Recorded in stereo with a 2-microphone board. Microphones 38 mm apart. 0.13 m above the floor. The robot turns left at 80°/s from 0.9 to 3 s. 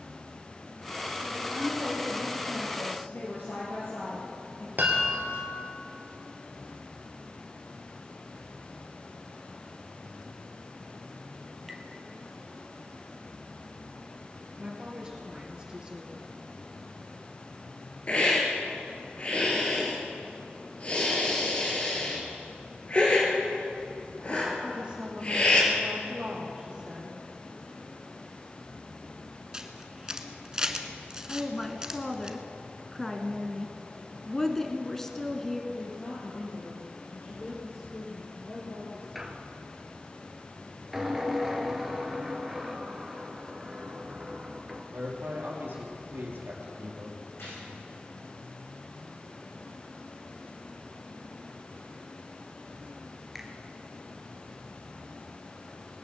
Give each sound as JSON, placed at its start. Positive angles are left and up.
{"t": 1.2, "sound": "a woman speaking", "azimuth_deg": -100, "distance_m": 3.0}
{"t": 4.8, "sound": "a chime", "side_deg": -50, "distance_m": 3.0}
{"t": 11.7, "sound": "tapping", "side_deg": 0, "distance_m": 1.3}
{"t": 14.6, "sound": "a woman speaking", "side_deg": -20, "distance_m": 2.5}
{"t": 18.1, "sound": "a hiss", "side_deg": 30, "distance_m": 3.0}
{"t": 24.6, "sound": "a woman speaking", "side_deg": -25, "distance_m": 5.5}
{"t": 29.5, "sound": "a camera shutter", "side_deg": -15, "distance_m": 1.1}
{"t": 31.3, "sound": "a woman speaking", "side_deg": 10, "distance_m": 1.3}
{"t": 35.7, "sound": "a woman speaking", "side_deg": 45, "distance_m": 3.0}
{"t": 39.1, "sound": "a squeak", "side_deg": -5, "distance_m": 1.4}
{"t": 44.9, "sound": "a man speaking", "side_deg": -60, "distance_m": 3.5}
{"t": 47.4, "sound": "a gunshot", "side_deg": 75, "distance_m": 7.0}
{"t": 53.4, "sound": "a finger snap", "side_deg": -5, "distance_m": 2.0}